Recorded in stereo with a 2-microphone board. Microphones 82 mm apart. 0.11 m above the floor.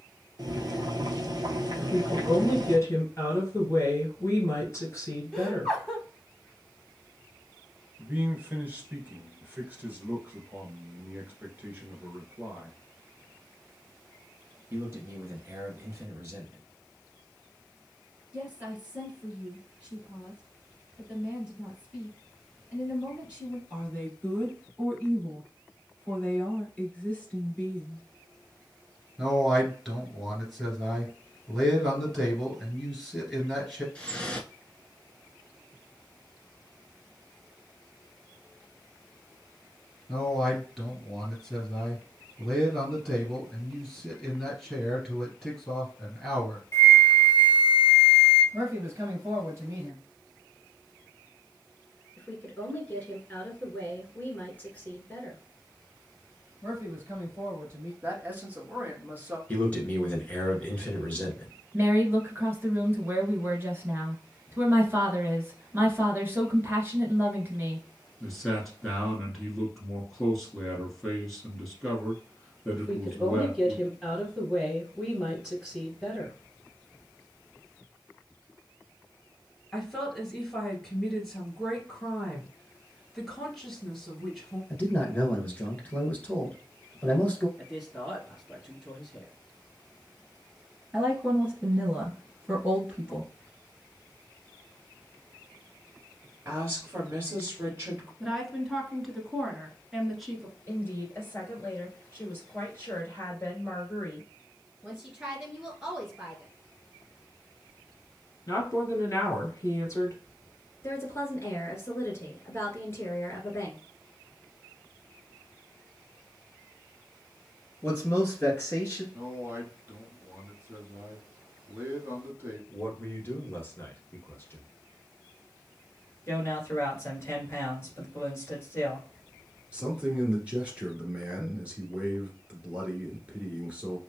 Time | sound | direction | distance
0.4 | boiling | 60° right (ahead or behind) | 0.6 m
1.8 | a woman speaking | 35° left (ahead or behind) | 2.0 m
5.3 | laughter | 5° left (ahead or behind) | 1.9 m
8.0 | a man speaking | 20° right (ahead or behind) | 1.3 m
14.7 | a man speaking | 30° right (ahead or behind) | 1.6 m
18.3 | a woman speaking | 10° right (ahead or behind) | 1.9 m
23.7 | a woman speaking | 20° left (ahead or behind) | 2.0 m
29.2 | a man speaking | centre (ahead or behind) | 1.8 m
34.0 | dripping | 15° left (ahead or behind) | 0.7 m
40.1 | a man speaking | 5° left (ahead or behind) | 2 m
46.7 | a flute | 35° left (ahead or behind) | 0.7 m
48.5 | a man speaking | 25° right (ahead or behind) | 1.4 m
52.2 | a woman speaking | 20° left (ahead or behind) | 1.3 m
56.6 | a man speaking | 30° right (ahead or behind) | 2 m
58.0 | a man speaking | 25° right (ahead or behind) | 1.2 m
59.5 | a man speaking | 15° left (ahead or behind) | 1.3 m
61.7 | a woman speaking | 25° right (ahead or behind) | 1.4 m
68.2 | a man speaking | centre (ahead or behind) | 1.1 m
72.8 | a woman speaking | 5° right (ahead or behind) | 1.9 m
79.7 | a woman speaking | centre (ahead or behind) | 1.9 m
84.7 | a man speaking | 20° left (ahead or behind) | 1.2 m
87.6 | a man speaking | 5° right (ahead or behind) | 1.7 m
90.9 | a woman speaking | 10° right (ahead or behind) | 1.6 m
96.5 | a woman speaking | 25° right (ahead or behind) | 1.7 m
98.2 | a woman speaking | centre (ahead or behind) | 1.1 m
100.7 | a woman speaking | 25° left (ahead or behind) | 1.8 m
104.8 | a woman speaking | 10° right (ahead or behind) | 1.5 m
108.5 | a woman speaking | 35° left (ahead or behind) | 2 m
110.8 | a woman speaking | 30° left (ahead or behind) | 1.4 m
117.8 | a man speaking | 25° left (ahead or behind) | 1.7 m
119.1 | a man speaking | 25° right (ahead or behind) | 1.2 m
122.7 | a man speaking | 30° left (ahead or behind) | 1.2 m
126.3 | a man speaking | 30° left (ahead or behind) | 1.6 m
129.7 | a man speaking | 15° right (ahead or behind) | 1.5 m